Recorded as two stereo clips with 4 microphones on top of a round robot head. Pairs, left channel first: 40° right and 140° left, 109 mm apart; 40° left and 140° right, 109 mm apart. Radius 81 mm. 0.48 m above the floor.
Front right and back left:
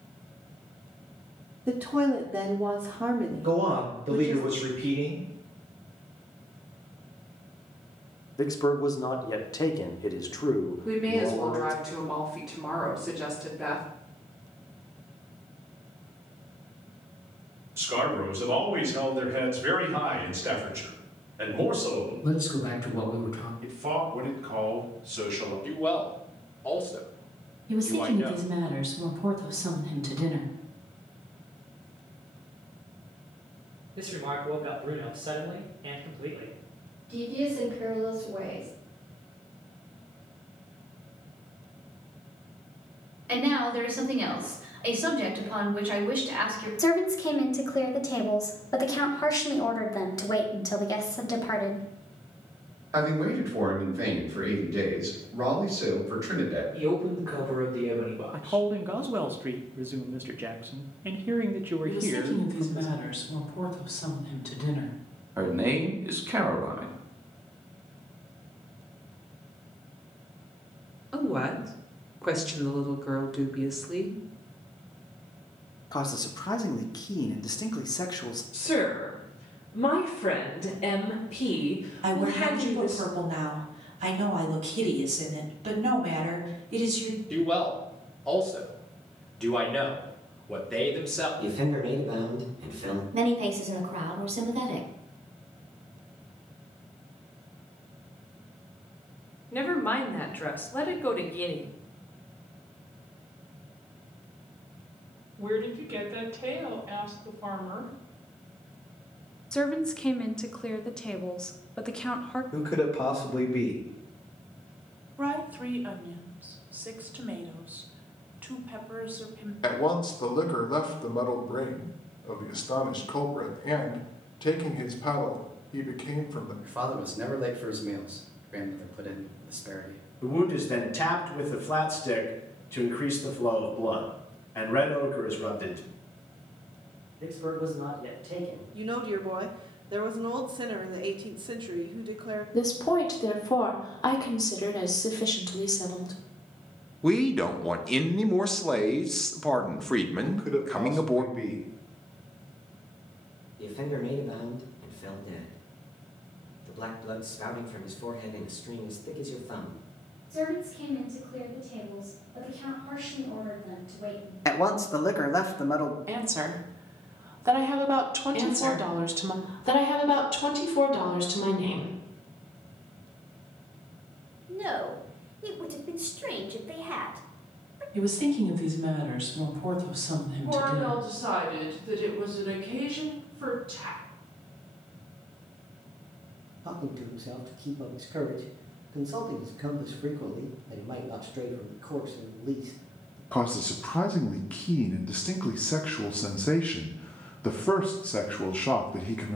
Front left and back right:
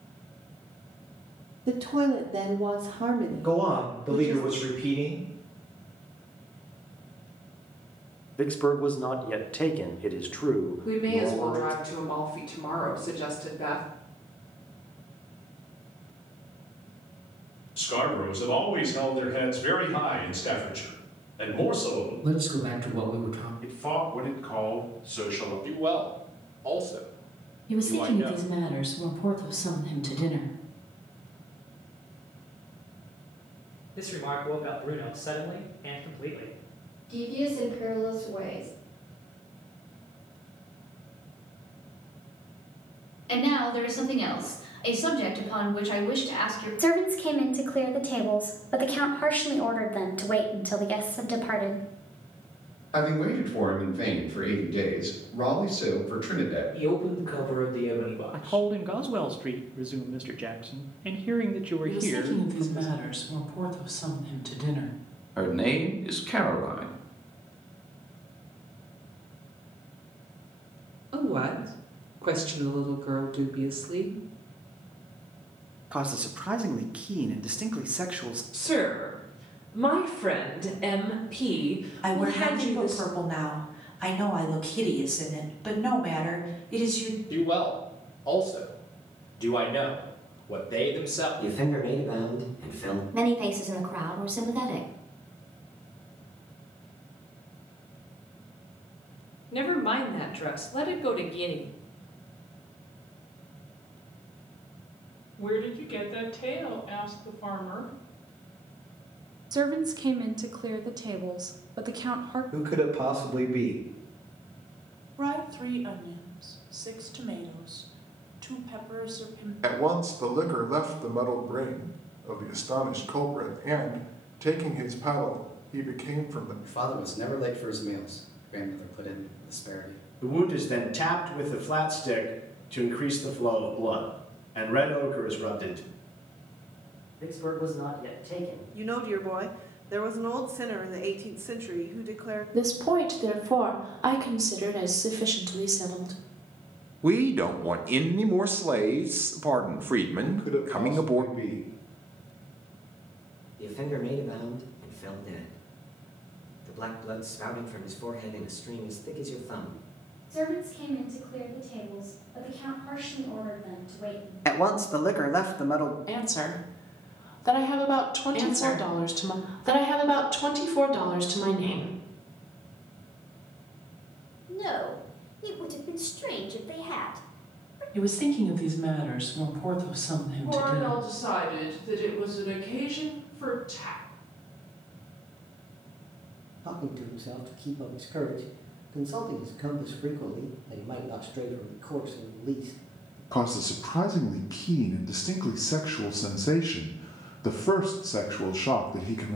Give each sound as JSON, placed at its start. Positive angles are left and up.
{"t": 1.7, "sound": "a woman speaking", "azimuth_deg": -150, "distance_m": 0.9}
{"t": 3.4, "sound": "a man speaking", "azimuth_deg": 135, "distance_m": 1.7}
{"t": 8.4, "sound": "a man speaking", "azimuth_deg": -25, "distance_m": 1.0}
{"t": 10.8, "sound": "a woman speaking", "azimuth_deg": 55, "distance_m": 1.5}
{"t": 17.8, "sound": "a man speaking", "azimuth_deg": 75, "distance_m": 3.0}
{"t": 22.2, "sound": "a man speaking", "azimuth_deg": -95, "distance_m": 2.0}
{"t": 23.6, "sound": "a man speaking", "azimuth_deg": 120, "distance_m": 3.0}
{"t": 25.6, "sound": "a man speaking", "azimuth_deg": -100, "distance_m": 1.5}
{"t": 27.7, "sound": "a woman speaking", "azimuth_deg": 75, "distance_m": 3.0}
{"t": 34.0, "sound": "a man speaking", "azimuth_deg": 100, "distance_m": 1.4}
{"t": 37.1, "sound": "a woman speaking", "azimuth_deg": 75, "distance_m": 3.5}
{"t": 43.3, "sound": "a woman speaking", "azimuth_deg": 65, "distance_m": 2.5}
{"t": 46.8, "sound": "a woman speaking", "azimuth_deg": -20, "distance_m": 1.4}
{"t": 52.9, "sound": "a man speaking", "azimuth_deg": 80, "distance_m": 3.5}
{"t": 56.7, "sound": "a man speaking", "azimuth_deg": 80, "distance_m": 1.8}
{"t": 58.3, "sound": "a man speaking", "azimuth_deg": 165, "distance_m": 0.7}
{"t": 61.9, "sound": "a woman speaking", "azimuth_deg": -40, "distance_m": 2.0}
{"t": 65.4, "sound": "a man speaking", "azimuth_deg": 120, "distance_m": 1.3}
{"t": 71.1, "sound": "a woman speaking", "azimuth_deg": -135, "distance_m": 1.1}
{"t": 75.9, "sound": "a man speaking", "azimuth_deg": -65, "distance_m": 1.1}
{"t": 78.5, "sound": "a woman speaking", "azimuth_deg": -40, "distance_m": 1.9}
{"t": 82.0, "sound": "a woman speaking", "azimuth_deg": 125, "distance_m": 3.0}
{"t": 87.3, "sound": "a man speaking", "azimuth_deg": 40, "distance_m": 1.4}
{"t": 91.4, "sound": "a man speaking", "azimuth_deg": 110, "distance_m": 3.5}
{"t": 93.1, "sound": "a woman speaking", "azimuth_deg": 145, "distance_m": 1.9}
{"t": 99.5, "sound": "a woman speaking", "azimuth_deg": 30, "distance_m": 1.3}
{"t": 105.4, "sound": "a woman speaking", "azimuth_deg": 75, "distance_m": 3.0}
{"t": 109.5, "sound": "a woman speaking", "azimuth_deg": -120, "distance_m": 0.8}
{"t": 112.5, "sound": "a man speaking", "azimuth_deg": -95, "distance_m": 1.7}
{"t": 115.2, "sound": "a woman speaking", "azimuth_deg": -155, "distance_m": 1.2}
{"t": 119.6, "sound": "a man speaking", "azimuth_deg": -80, "distance_m": 1.4}
{"t": 126.6, "sound": "a man speaking", "azimuth_deg": 65, "distance_m": 1.9}
{"t": 130.2, "sound": "a man speaking", "azimuth_deg": 20, "distance_m": 2.5}
{"t": 137.2, "sound": "a man speaking", "azimuth_deg": 110, "distance_m": 3.5}
{"t": 138.7, "sound": "a woman speaking", "azimuth_deg": 160, "distance_m": 1.0}
{"t": 142.5, "sound": "a woman speaking", "azimuth_deg": -90, "distance_m": 1.3}
{"t": 147.0, "sound": "a man speaking", "azimuth_deg": -120, "distance_m": 0.7}
{"t": 150.2, "sound": "a man speaking", "azimuth_deg": 50, "distance_m": 1.3}
{"t": 153.6, "sound": "a man speaking", "azimuth_deg": -15, "distance_m": 1.8}
{"t": 160.3, "sound": "a woman speaking", "azimuth_deg": 125, "distance_m": 3.5}
{"t": 164.4, "sound": "a man speaking", "azimuth_deg": -5, "distance_m": 1.0}
{"t": 166.1, "sound": "a woman speaking", "azimuth_deg": 85, "distance_m": 1.1}
{"t": 168.3, "sound": "a woman speaking", "azimuth_deg": -25, "distance_m": 2.0}
{"t": 174.5, "sound": "a woman speaking", "azimuth_deg": 70, "distance_m": 1.6}
{"t": 177.9, "sound": "a woman speaking", "azimuth_deg": 120, "distance_m": 3.5}
{"t": 180.4, "sound": "a woman speaking", "azimuth_deg": 95, "distance_m": 3.5}
{"t": 186.6, "sound": "a man speaking", "azimuth_deg": 180, "distance_m": 1.2}
{"t": 193.3, "sound": "a man speaking", "azimuth_deg": 25, "distance_m": 0.7}